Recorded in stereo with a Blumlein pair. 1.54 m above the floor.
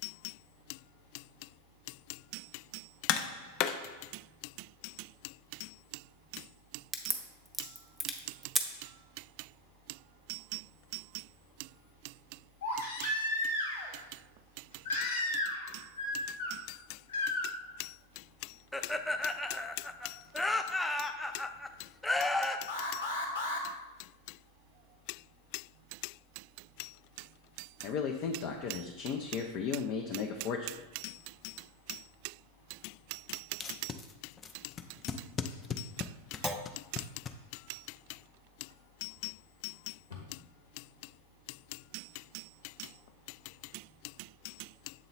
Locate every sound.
3.1 s tapping: 40° left, 0.5 m
6.9 s a crack: 5° right, 0.7 m
12.6 s a baby crying: 65° left, 1.3 m
18.7 s laughter: 5° left, 0.6 m
22.7 s an alarm: 65° left, 1.3 m
27.8 s a man speaking: 40° left, 0.6 m
33.6 s tape being pulled: 20° left, 0.5 m
36.4 s a clunk: 10° left, 0.6 m
40.1 s a cupboard door: 55° left, 1.3 m